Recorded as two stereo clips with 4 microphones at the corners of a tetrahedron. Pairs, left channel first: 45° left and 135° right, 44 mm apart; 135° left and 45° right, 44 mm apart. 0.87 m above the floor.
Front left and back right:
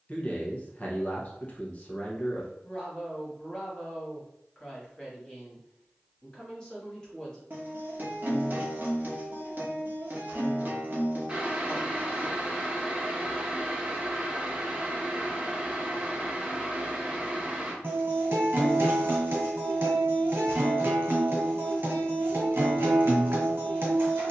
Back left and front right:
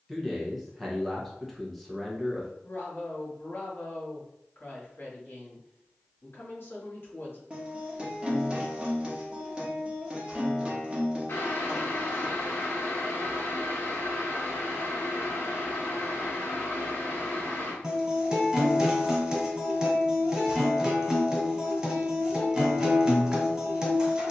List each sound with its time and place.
0.1 s a man speaking: 45° left, 0.9 m
2.6 s a woman speaking: 115° left, 1.3 m
7.5 s a guitar: 105° right, 0.9 m
11.3 s boiling: 160° left, 0.8 m
17.8 s a guitar: 115° right, 1.4 m